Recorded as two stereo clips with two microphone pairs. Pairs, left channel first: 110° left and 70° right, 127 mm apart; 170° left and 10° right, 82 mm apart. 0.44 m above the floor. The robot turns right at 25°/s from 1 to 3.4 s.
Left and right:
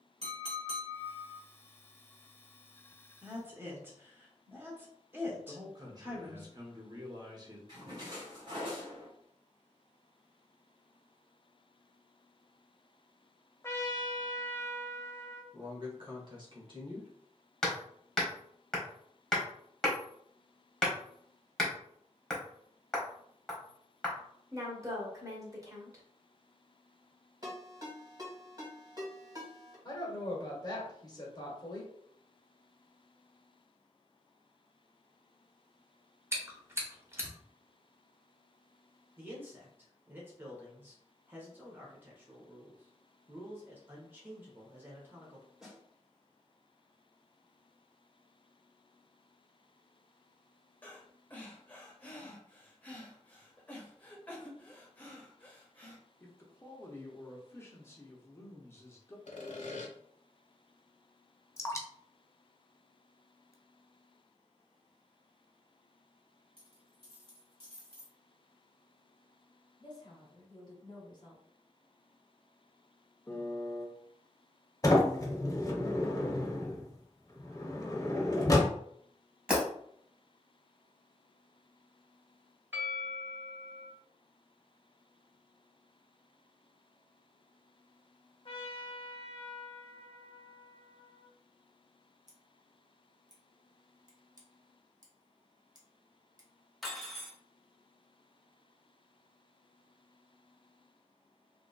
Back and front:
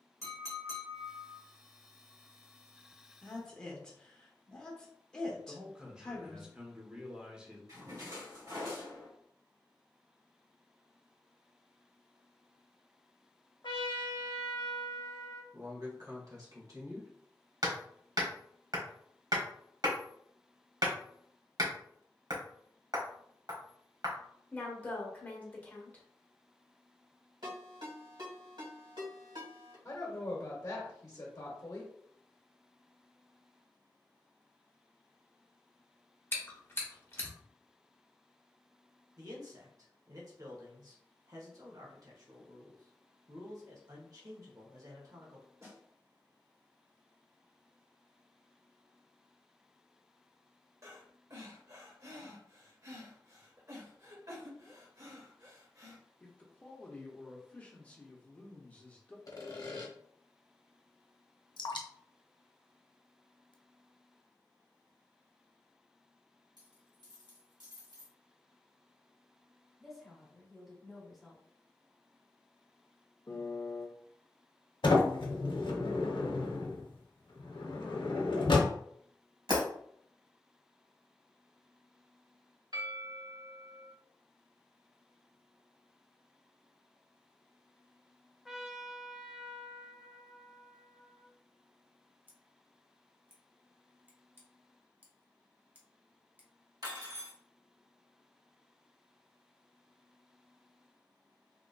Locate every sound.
0.2 s a clink: 50° right, 1.3 m; by 1.4 s 40° right, 1.3 m
3.2 s a woman speaking: 125° right, 0.9 m; by 6.5 s 120° right, 0.9 m
5.5 s a man speaking: 75° right, 0.9 m
7.7 s a splash: 30° right, 1.9 m
13.6 s a trumpet: straight behind, 0.7 m
15.5 s a man speaking: 35° right, 1.3 m
17.6 s hammering: 25° left, 1.2 m
24.5 s a woman speaking: 125° right, 1.1 m
27.4 s a ringtone: 15° right, 1.7 m
29.9 s a woman speaking: 145° left, 0.9 m
36.3 s chewing: 135° right, 0.9 m
39.2 s a man speaking: 5° right, 1.1 m
45.6 s a snare drum: 15° left, 1.6 m
50.8 s breathing: 35° left, 0.8 m
56.2 s a man speaking: 130° left, 0.7 m
59.3 s sawing: 125° left, 0.8 m
61.6 s dripping: 175° left, 0.5 m
66.6 s a dropped coin: 35° right, 1.4 m
69.8 s a woman speaking: 80° left, 1.4 m
73.3 s a piano: 165° left, 0.6 m
74.8 s a sliding door: 170° left, 0.6 m
79.5 s breaking glass: 10° left, 1.9 m
82.7 s a bell: straight ahead, 1.8 m
88.5 s a trumpet: 70° left, 0.6 m
92.3 s scissors: 50° right, 0.9 m
96.8 s cutlery clinking: 20° left, 1.2 m